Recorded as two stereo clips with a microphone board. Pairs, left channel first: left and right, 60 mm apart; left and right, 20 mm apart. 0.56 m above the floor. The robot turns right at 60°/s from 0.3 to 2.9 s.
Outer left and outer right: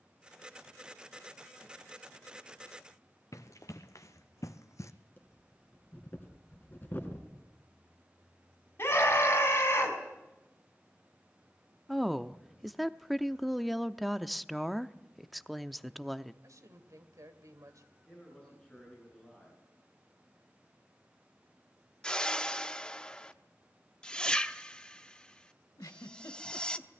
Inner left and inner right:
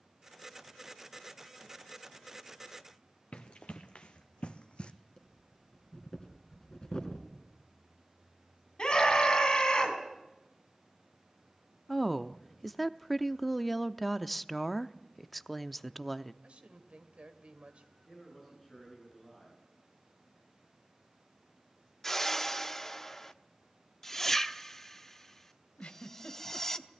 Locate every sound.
3.3 s running footsteps: 65° left (ahead or behind), 2.0 m; by 4.9 s 60° left (ahead or behind), 1.1 m
5.2 s breathing: 35° left (ahead or behind), 2.5 m
8.8 s a scream: 40° left (ahead or behind), 6 m
11.9 s a woman speaking: centre (ahead or behind), 0.6 m
16.4 s a woman speaking: 65° right (ahead or behind), 2.5 m
18.0 s a man speaking: 10° left (ahead or behind), 9 m
22.0 s a whoosh: 15° left (ahead or behind), 0.8 m
25.8 s a giggle: 80° left, 1.5 m